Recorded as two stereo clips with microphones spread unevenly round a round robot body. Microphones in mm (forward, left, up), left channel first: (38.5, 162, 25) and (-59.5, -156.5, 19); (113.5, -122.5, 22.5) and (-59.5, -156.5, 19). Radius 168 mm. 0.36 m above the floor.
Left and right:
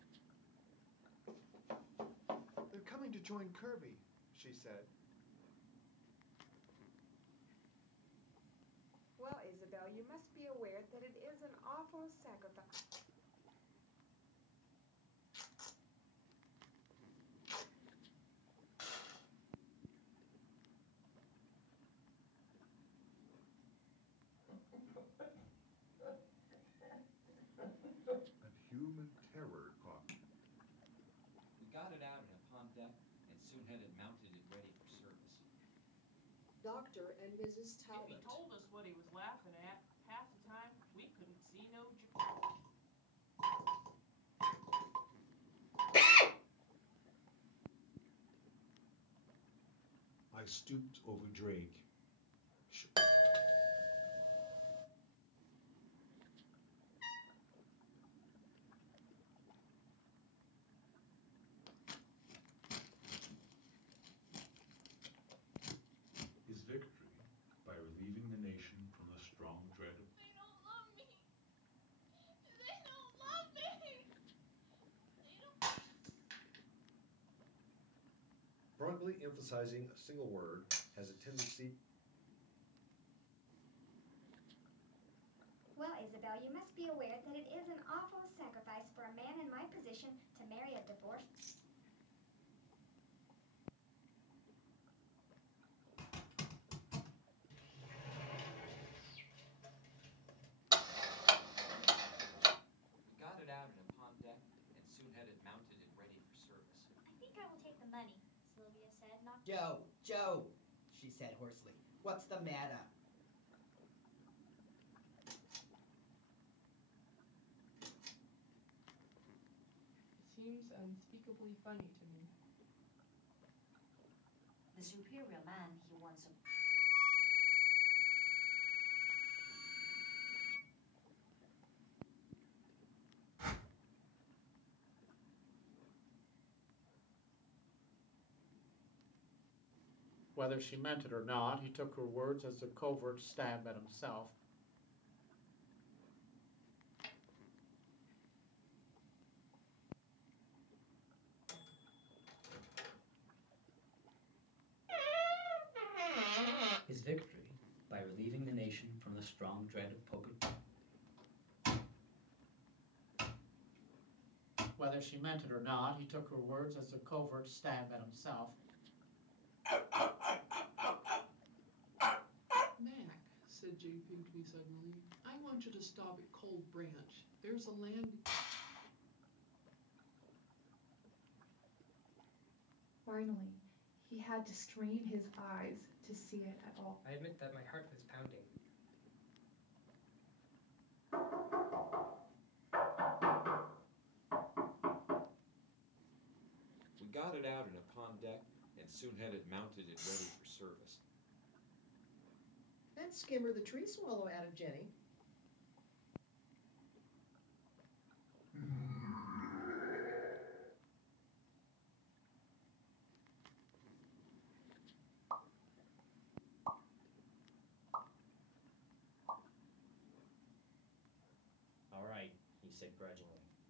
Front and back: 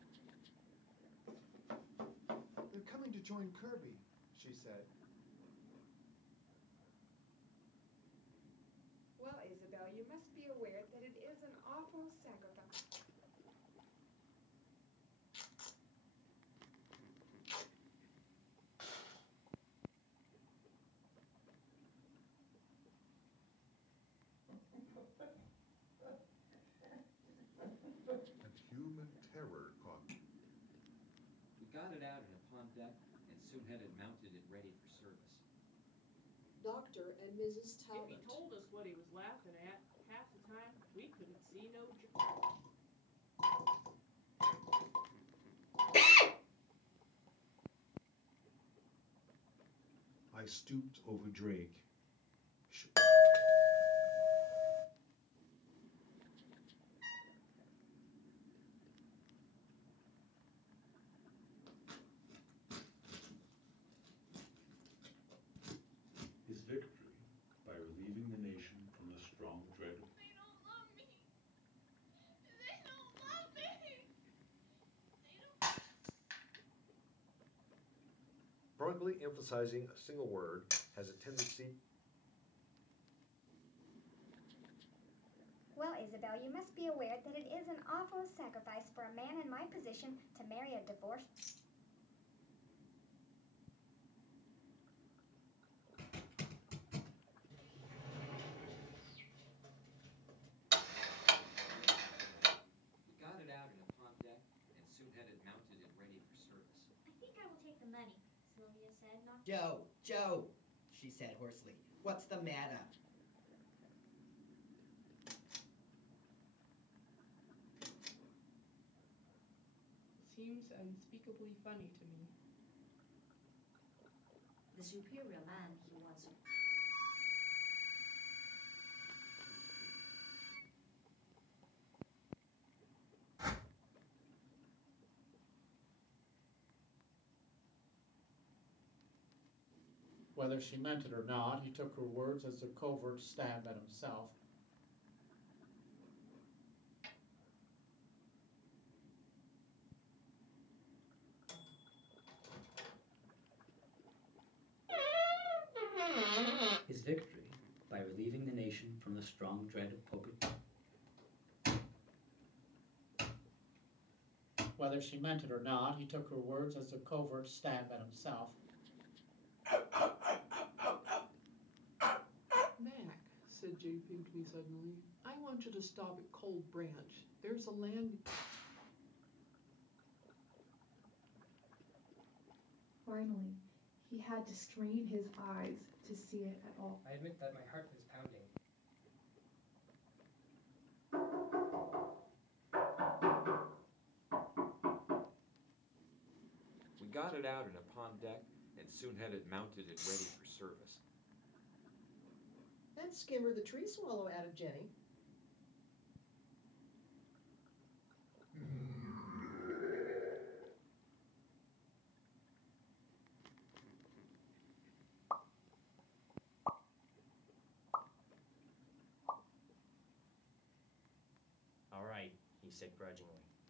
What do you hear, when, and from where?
1.3 s running footsteps: 170° right, 2 m; by 2.6 s 175° left, 2.5 m
2.7 s a man speaking: 170° left, 0.9 m
9.2 s a woman speaking: 175° left, 1.1 m
12.7 s tearing paper: 5° left, 0.6 m
18.8 s a gunshot: 95° left, 1.8 m
24.5 s laughter: 130° left, 2.5 m
28.4 s a man speaking: 35° right, 1.1 m
30.1 s tapping: 90° left, 2 m
31.6 s a man speaking: 175° right, 2.5 m
36.6 s a woman speaking: straight ahead, 1.5 m
37.9 s a woman speaking: 160° left, 3.5 m
42.1 s knocking: 35° right, 2.5 m
45.9 s a drill: 5° left, 1.3 m
50.3 s a man speaking: 115° left, 0.9 m
53.0 s a chime: 50° right, 0.8 m
57.0 s a trumpet: 135° left, 1.9 m
61.7 s scissors: 140° left, 0.6 m
66.5 s a man speaking: 155° right, 2.0 m
70.2 s crying: straight behind, 1.0 m
75.6 s breaking glass: 90° right, 1.7 m
78.8 s a man speaking: 65° right, 1.2 m
80.7 s a camera shutter: 60° right, 2 m
85.8 s a woman speaking: 65° right, 2.0 m
91.4 s a rattle: 85° right, 2 m
96.0 s a zipper: 150° left, 3 m
97.5 s a sliding door: 135° left, 1.5 m
100.7 s ticking: 175° left, 0.6 m
103.1 s a man speaking: 160° left, 3 m
107.0 s a woman speaking: 160° left, 3 m
109.5 s a man speaking: straight ahead, 1.4 m
115.3 s a camera shutter: 85° right, 2 m
120.2 s a woman speaking: 25° right, 1.6 m
124.7 s a woman speaking: 160° left, 3.5 m
126.5 s a flute: 170° left, 2.5 m
133.4 s a whoosh: 100° right, 2.5 m
140.4 s a man speaking: 155° left, 0.9 m
147.0 s a snare drum: 150° left, 1.2 m
151.5 s a microwave: 50° left, 0.9 m
154.9 s a squeak: 105° right, 0.9 m
156.9 s a man speaking: 165° right, 1.5 m
160.4 s an alarm clock: 140° right, 1.8 m
164.8 s a man speaking: 125° right, 1.8 m
169.7 s a dog barking: 145° left, 3 m
172.8 s a woman speaking: 100° right, 1.4 m
178.2 s a gunshot: 95° left, 1.0 m
183.1 s a woman speaking: 125° left, 1.4 m
187.0 s a man speaking: 125° left, 1.8 m
191.1 s knocking: 160° left, 3 m
197.0 s a man speaking: 110° right, 1.0 m
200.0 s breathing: 5° right, 1.1 m
203.0 s a man speaking: 30° left, 1.2 m
208.5 s laughter: 155° left, 2.5 m
215.3 s a pop: 70° right, 0.9 m
221.9 s a man speaking: 80° right, 1.3 m